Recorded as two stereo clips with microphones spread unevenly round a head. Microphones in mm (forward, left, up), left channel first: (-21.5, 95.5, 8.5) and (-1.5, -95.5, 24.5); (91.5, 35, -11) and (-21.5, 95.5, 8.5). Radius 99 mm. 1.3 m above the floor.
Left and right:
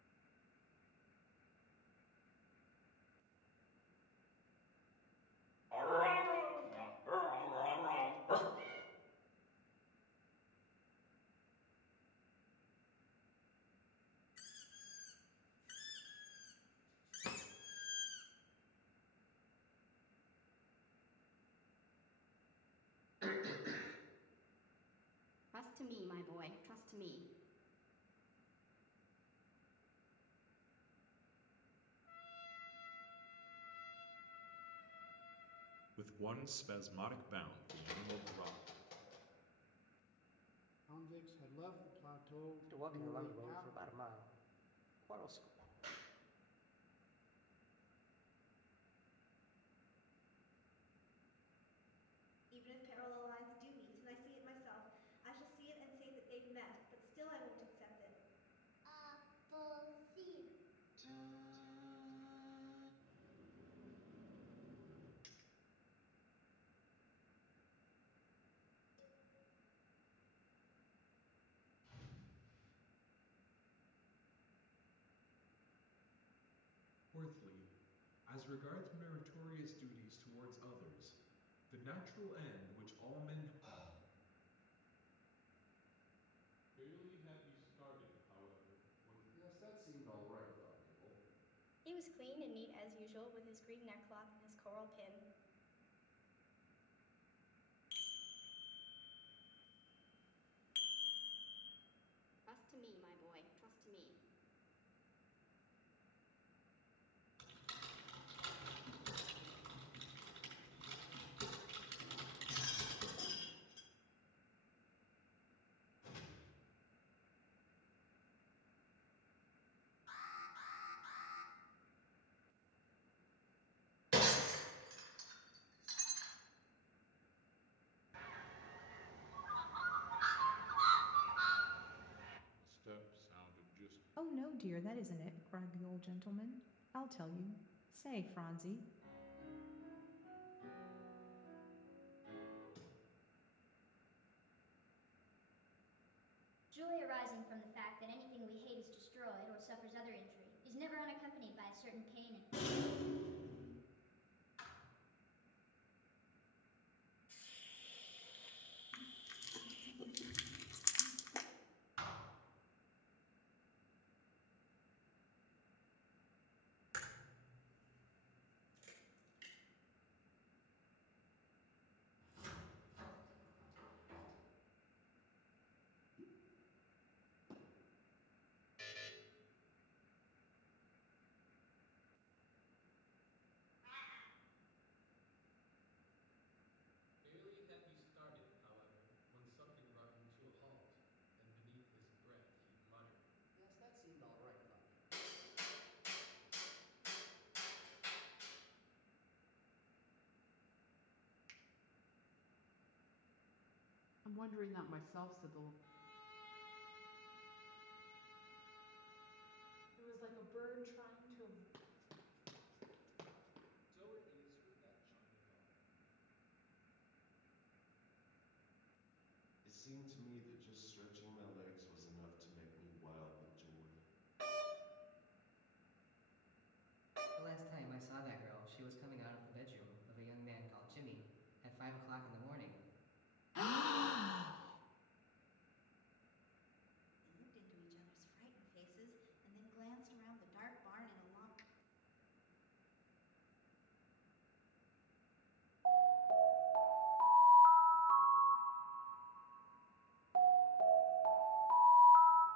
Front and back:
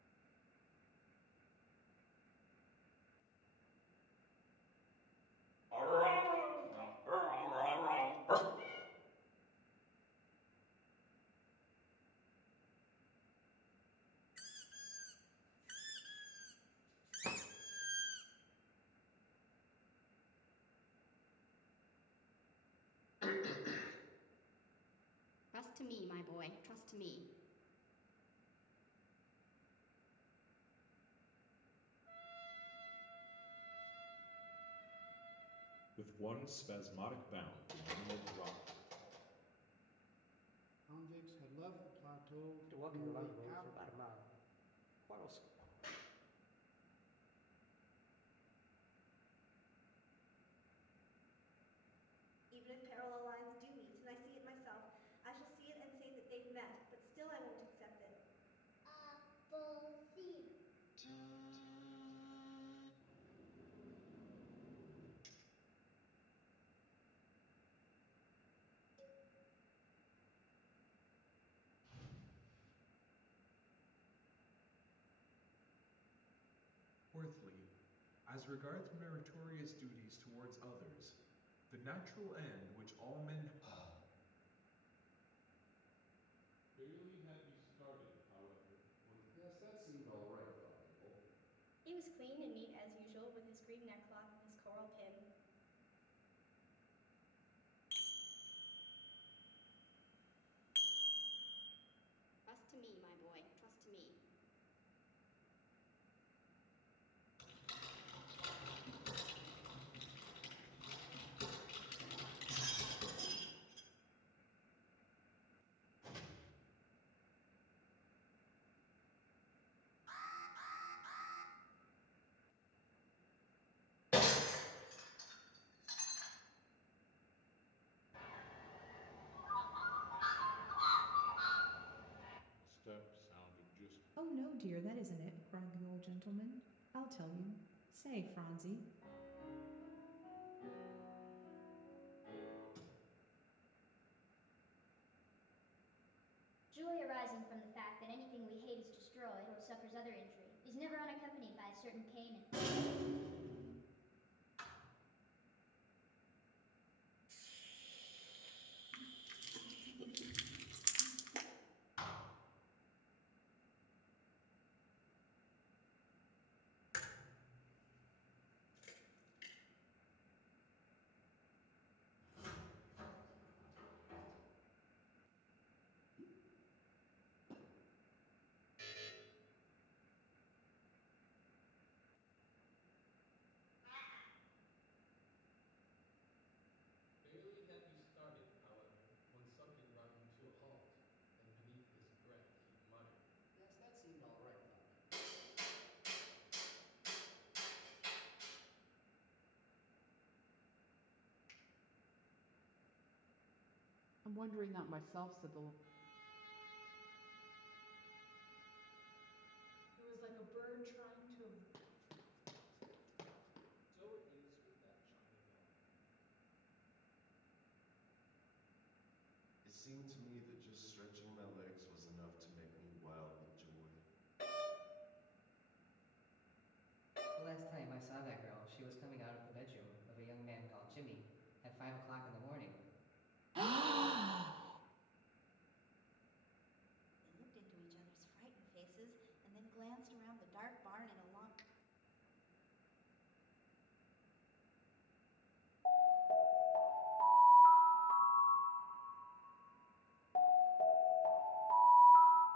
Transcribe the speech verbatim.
Trust to me, my boy. Trust to me. With one spasmodic bound, the animal dropped. Convicts had left the plateau nearly half. Even if parallel lines do meet, and I see it myself, I shall see it and say that they've met, but still I won't accept it. Apple seed. Fourthly, as regards meritorious duties towards others, the natural end which all men barely had you started, however, when... Yes, that seemed all right, thought Mabel. He was clean and neat as usual, with his green neckcloth and his coral pin. Trust to me, my boy. Trust to me. Step sounded just... Oh, no, dear, that isn't it, cried the old gentleman. I'll tell you. Say, Phronsie. Joy arising from the fact that anything we hate is destroyed or suffers other injury is never unaccompanied by a certain pain and... Barely had he started, however, when something brought him to a halt, and beneath his breath he muttered, Yes, that seemed all right, thought he. I'm wondering that myself, said the Lord. It was like a bird trying to... So it is with that china dog. It seemed to me that just stretching my legs was enough to make me wild with joy. The last time I saw that girl, she was coming out of the bedroom of a young man called Jimmy at five o'clock in the morning. They looked into each other's frightened faces and then glanced around the dark barn in a long...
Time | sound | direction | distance
5.7 | a dog barking | 165° right | 2.5 m
8.5 | a cat meowing | 100° right | 1.1 m
14.4 | a squeak | 70° left | 1.8 m
17.2 | a drawer | 95° left | 0.5 m
23.2 | throat clearing | 65° right | 1.6 m
25.5 | a woman speaking | 5° right | 1.0 m
32.0 | a trumpet | 110° left | 1.9 m
36.0 | a man speaking | 90° right | 0.7 m
37.7 | a bird | 140° left | 2.5 m
40.9 | a man speaking | 150° left | 0.8 m
42.6 | a man speaking | 155° right | 0.8 m
45.6 | a crack | 70° right | 2.5 m
52.5 | a woman speaking | 150° left | 5 m
58.9 | singing | 100° right | 1.6 m
61.0 | singing | 15° right | 0.8 m
63.0 | a sliding door | 105° right | 1.7 m
65.2 | a dropped coin | 165° right | 2 m
69.0 | a cowbell | 105° left | 3 m
71.8 | a thud | straight behind | 5 m
77.1 | a man speaking | 85° left | 3 m
83.6 | breathing | straight ahead | 0.9 m
86.8 | a man speaking | straight behind | 3 m
89.3 | a man speaking | 175° left | 3.5 m
91.8 | a woman speaking | 175° right | 1.3 m
97.9 | a chime | 45° left | 0.9 m
102.5 | a woman speaking | straight ahead | 1.2 m
107.4 | typing on a keyboard | 60° right | 4 m
112.5 | a rattle | 165° left | 2.5 m
116.0 | a whoosh | 95° left | 3 m
120.1 | an alarm | 150° left | 3.5 m
124.1 | breaking glass | 110° right | 3 m
128.1 | a bird | 95° right | 0.5 m
132.6 | a man speaking | 55° right | 0.9 m
134.2 | a woman speaking | straight behind | 0.5 m
139.0 | a piano | 115° right | 5 m
142.8 | a thud | 155° left | 4.5 m
146.7 | a woman speaking | 120° right | 1.8 m
152.5 | a rattle | 150° left | 3.5 m
154.6 | a thud | 125° left | 4 m
157.3 | a hiss | straight behind | 0.6 m
158.9 | crushing | 165° left | 0.7 m
162.0 | a thud | 60° right | 3 m
166.9 | a crack | 65° right | 3 m
172.2 | a cupboard door | 130° right | 4 m
176.2 | a pop | 150° right | 4 m
178.8 | a buzzer | 175° right | 2.0 m
183.8 | a cat meowing | 80° right | 4 m
187.2 | a man speaking | 75° right | 5 m
193.6 | a man speaking | 45° right | 1.6 m
195.1 | hammering | 175° left | 4 m
201.5 | a finger snap | 105° right | 1.3 m
204.2 | a woman speaking | 95° left | 0.6 m
205.8 | a violin | 175° left | 2.0 m
210.0 | a woman speaking | 175° left | 4 m
211.7 | running footsteps | 155° right | 1.7 m
213.9 | a man speaking | 150° right | 3.5 m
219.6 | a man speaking | 155° left | 4 m
224.4 | a doorbell | 55° right | 2 m
227.4 | a man speaking | 115° right | 3 m
233.6 | a gasp | 110° left | 0.7 m
237.2 | a woman speaking | 105° left | 2.5 m
241.6 | a finger snap | 25° left | 0.9 m
245.8 | an alarm | 80° right | 1.5 m